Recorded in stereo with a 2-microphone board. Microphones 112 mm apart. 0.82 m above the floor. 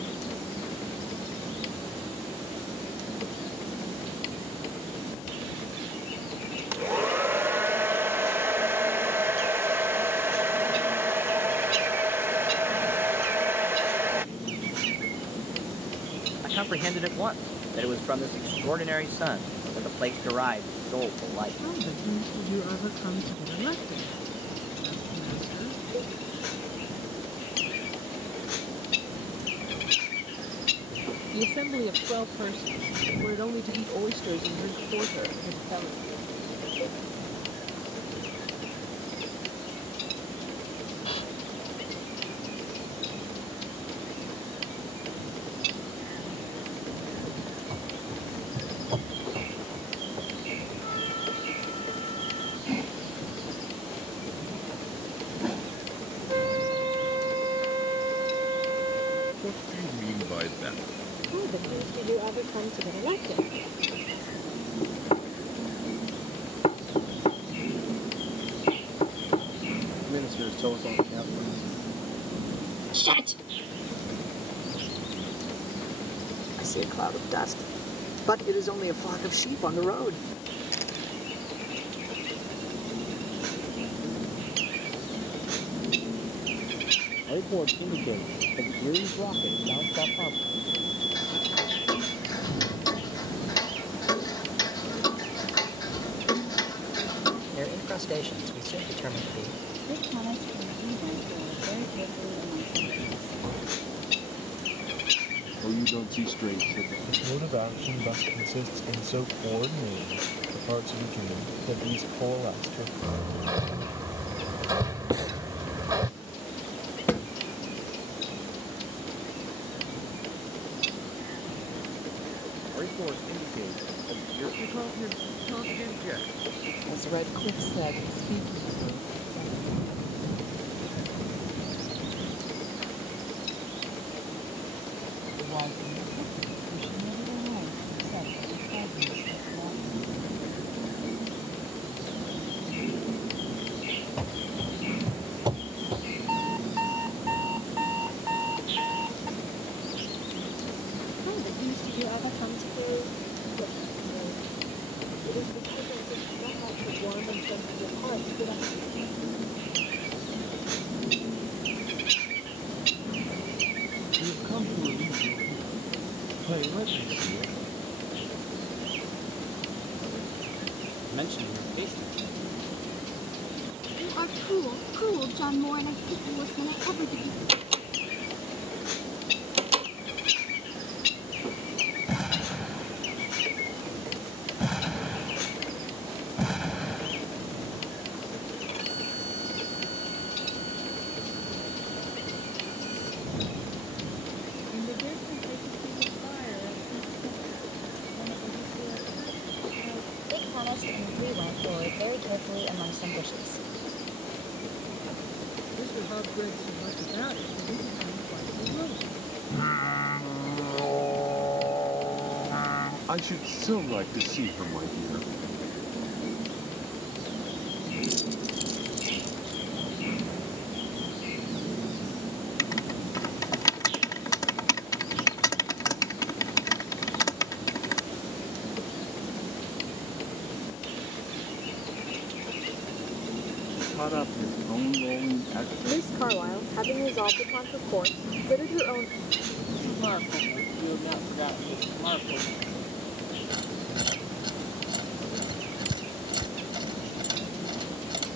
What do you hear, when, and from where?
6.7 s a hair dryer: 20° right (ahead or behind)
16.4 s a man speaking: 15° right (ahead or behind)
21.6 s a woman speaking: 45° left (ahead or behind)
25.9 s a cowbell: 70° right (ahead or behind)
31.3 s a woman speaking: 45° right (ahead or behind)
36.8 s a cowbell: 75° left (ahead or behind)
41.0 s a gasp: 65° left (ahead or behind)
47.7 s running footsteps: 65° right (ahead or behind); by 50.3 s 45° right (ahead or behind)
50.8 s a trumpet: 55° left (ahead or behind)
52.7 s a whoosh: 5° right (ahead or behind)
56.3 s a flute: 40° right (ahead or behind)
59.4 s a man speaking: 5° left (ahead or behind)
61.3 s a woman speaking: 75° right (ahead or behind)
63.4 s knocking: 75° left (ahead or behind)
70.0 s a man speaking: 45° right (ahead or behind)
72.9 s a shout: 45° right (ahead or behind)
76.6 s a man speaking: 30° left (ahead or behind)
80.7 s a dropped coin: 20° left (ahead or behind)
87.3 s a man speaking: 40° left (ahead or behind)
89.3 s a fire alarm: 80° right
91.2 s ticking: 35° left (ahead or behind)
97.5 s a man speaking: 5° left (ahead or behind)
99.9 s a woman speaking: 50° right (ahead or behind)
103.4 s tapping: 40° right (ahead or behind)
105.6 s a man speaking: 45° left (ahead or behind)
107.1 s a man speaking: 80° right
113.0 s hammering: 35° right (ahead or behind)
115.1 s breathing: 35° right (ahead or behind)
117.1 s a thud: 20° left (ahead or behind)
122.7 s a man speaking: 25° right (ahead or behind)
124.6 s a woman speaking: 15° right (ahead or behind)
126.9 s a woman speaking: 55° left (ahead or behind)
135.4 s a woman speaking: 70° right (ahead or behind)
144.2 s running footsteps: 5° left (ahead or behind); by 146.1 s 55° right (ahead or behind)
146.3 s an alarm clock: 20° right (ahead or behind)
151.2 s a woman speaking: 70° left (ahead or behind)
152.8 s a woman speaking: 50° left (ahead or behind)
164.2 s a man speaking: 50° right (ahead or behind)
171.0 s a man speaking: 50° right (ahead or behind)
174.0 s a woman speaking: 40° left (ahead or behind)
177.5 s a door slam: 60° right (ahead or behind)
182.1 s an explosion: 5° right (ahead or behind)
188.7 s a violin: 70° left (ahead or behind)
194.7 s a woman speaking: 20° left (ahead or behind)
200.3 s a woman speaking: 50° right (ahead or behind)
205.8 s a woman speaking: 40° left (ahead or behind)
209.5 s singing: 45° left (ahead or behind)
213.1 s a man speaking: 30° right (ahead or behind)
218.0 s keys jangling: 55° right (ahead or behind)
222.6 s writing: 30° left (ahead or behind)
233.8 s a man speaking: 25° left (ahead or behind)
235.8 s a woman speaking: 30° left (ahead or behind)
239.7 s a woman speaking: 65° left (ahead or behind)
243.5 s a squeak: 45° right (ahead or behind)